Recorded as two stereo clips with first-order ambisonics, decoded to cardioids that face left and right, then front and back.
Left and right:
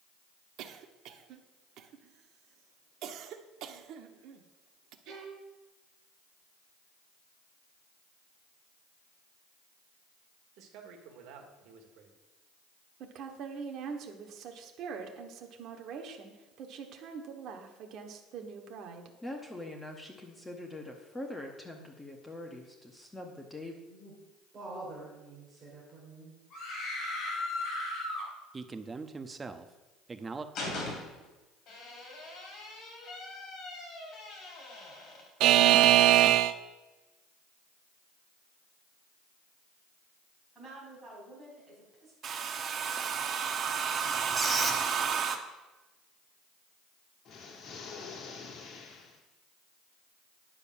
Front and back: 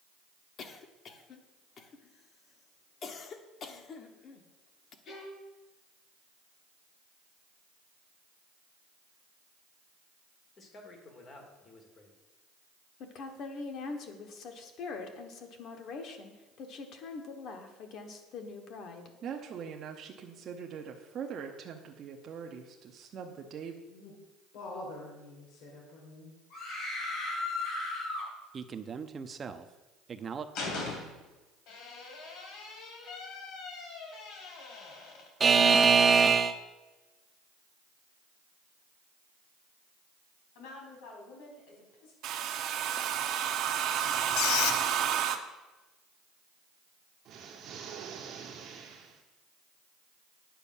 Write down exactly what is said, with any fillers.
Discovery from without, he was afraid. But Catherine answered with such spirit and such moderation that she turned the laugh against the new bride. Naturally enough, she considered it a further attempt of the authorities to snub the day. Bother me, said Eponine. He condemned himself, acknowledged...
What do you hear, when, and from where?
0.6 s a cough: 55° right, 1.1 m
5.0 s a violin: 55° right, 5 m
10.6 s a man speaking: 60° right, 1.9 m
13.0 s a woman speaking: 45° right, 1.4 m
19.2 s a woman speaking: 170° left, 0.9 m
23.9 s a woman speaking: 25° right, 3 m
26.5 s a scream: 40° left, 6.5 m
28.5 s a man speaking: 140° right, 0.5 m
30.6 s a door slam: 35° left, 2.5 m
35.4 s a buzzer: 110° right, 0.5 m
40.5 s a woman speaking: 10° right, 4.5 m
42.2 s a hair dryer: 145° right, 0.8 m
44.4 s a squeak: 10° right, 1.0 m
47.2 s an explosion: 135° left, 1.4 m